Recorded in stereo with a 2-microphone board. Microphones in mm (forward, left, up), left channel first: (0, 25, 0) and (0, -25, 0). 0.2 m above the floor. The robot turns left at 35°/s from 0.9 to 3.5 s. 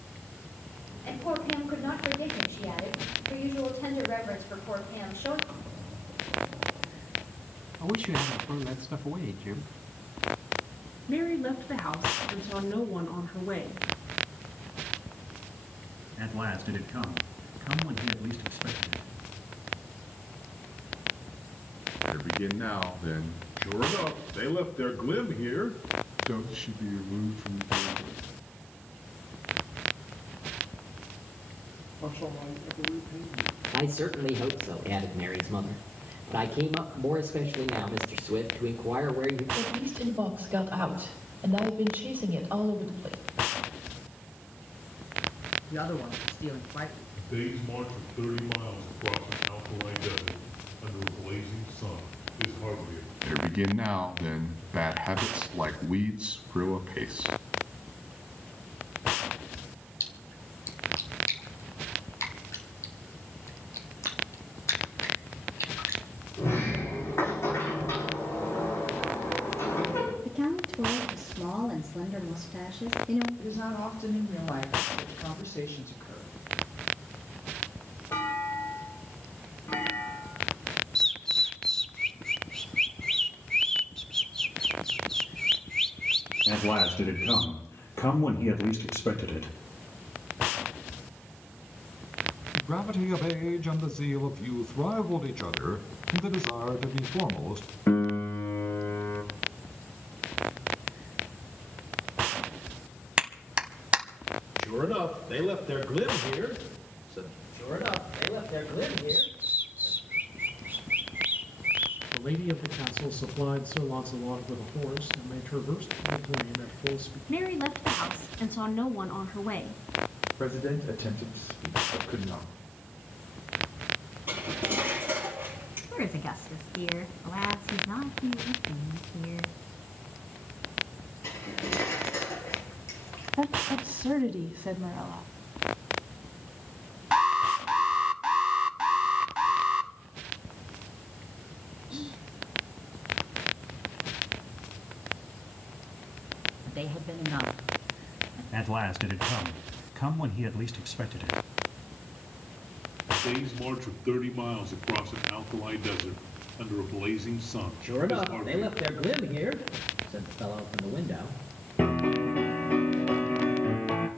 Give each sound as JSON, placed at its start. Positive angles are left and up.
{"t": 1.0, "sound": "a woman speaking", "azimuth_deg": 145, "distance_m": 7.5}
{"t": 5.5, "sound": "a squeak", "side_deg": -35, "distance_m": 5.0}
{"t": 7.8, "sound": "a man speaking", "side_deg": -30, "distance_m": 1.8}
{"t": 11.1, "sound": "a woman speaking", "side_deg": 40, "distance_m": 3.0}
{"t": 16.2, "sound": "a man speaking", "side_deg": -50, "distance_m": 2.5}
{"t": 22.1, "sound": "a man speaking", "side_deg": 40, "distance_m": 2.0}
{"t": 23.6, "sound": "a man speaking", "side_deg": 40, "distance_m": 3.0}
{"t": 26.3, "sound": "a man speaking", "side_deg": -10, "distance_m": 1.7}
{"t": 32.0, "sound": "a man speaking", "side_deg": 45, "distance_m": 4.5}
{"t": 33.7, "sound": "a man speaking", "side_deg": -50, "distance_m": 3.0}
{"t": 39.5, "sound": "a woman speaking", "side_deg": -40, "distance_m": 5.0}
{"t": 45.7, "sound": "a man speaking", "side_deg": 60, "distance_m": 2.0}
{"t": 47.2, "sound": "a man speaking", "side_deg": 35, "distance_m": 6.5}
{"t": 53.2, "sound": "a man speaking", "side_deg": -25, "distance_m": 1.7}
{"t": 60.0, "sound": "a splash", "side_deg": 80, "distance_m": 1.9}
{"t": 66.4, "sound": "a sliding door", "side_deg": 70, "distance_m": 8.0}
{"t": 70.2, "sound": "a woman speaking", "side_deg": 5, "distance_m": 4.5}
{"t": 73.4, "sound": "a woman speaking", "side_deg": 70, "distance_m": 6.5}
{"t": 78.1, "sound": "a clunk", "side_deg": 60, "distance_m": 6.0}
{"t": 81.0, "sound": "a bird", "side_deg": 10, "distance_m": 0.7}
{"t": 86.5, "sound": "a man speaking", "side_deg": 75, "distance_m": 4.0}
{"t": 92.5, "sound": "a man speaking", "side_deg": 15, "distance_m": 1.6}
{"t": 97.9, "sound": "a piano", "side_deg": 45, "distance_m": 2.0}
{"t": 103.2, "sound": "a clap", "side_deg": -25, "distance_m": 1.2}
{"t": 104.6, "sound": "a man speaking", "side_deg": 0, "distance_m": 5.5}
{"t": 107.5, "sound": "a man speaking", "side_deg": 80, "distance_m": 7.5}
{"t": 109.1, "sound": "a bird", "side_deg": -40, "distance_m": 1.1}
{"t": 112.1, "sound": "a man speaking", "side_deg": 30, "distance_m": 2.5}
{"t": 117.3, "sound": "a woman speaking", "side_deg": 40, "distance_m": 1.3}
{"t": 120.4, "sound": "a man speaking", "side_deg": 60, "distance_m": 6.0}
{"t": 124.3, "sound": "cutlery clinking", "side_deg": -45, "distance_m": 3.0}
{"t": 125.9, "sound": "a woman speaking", "side_deg": 45, "distance_m": 1.6}
{"t": 131.2, "sound": "cutlery clinking", "side_deg": 65, "distance_m": 2.5}
{"t": 133.4, "sound": "a woman speaking", "side_deg": -35, "distance_m": 1.4}
{"t": 137.1, "sound": "an alarm", "side_deg": -20, "distance_m": 0.7}
{"t": 141.9, "sound": "whispering", "side_deg": -20, "distance_m": 1.0}
{"t": 146.7, "sound": "a man speaking", "side_deg": -35, "distance_m": 2.0}
{"t": 148.5, "sound": "a man speaking", "side_deg": -5, "distance_m": 1.0}
{"t": 153.1, "sound": "a man speaking", "side_deg": -5, "distance_m": 3.5}
{"t": 157.8, "sound": "a man speaking", "side_deg": -30, "distance_m": 3.5}
{"t": 161.8, "sound": "a piano", "side_deg": 35, "distance_m": 2.5}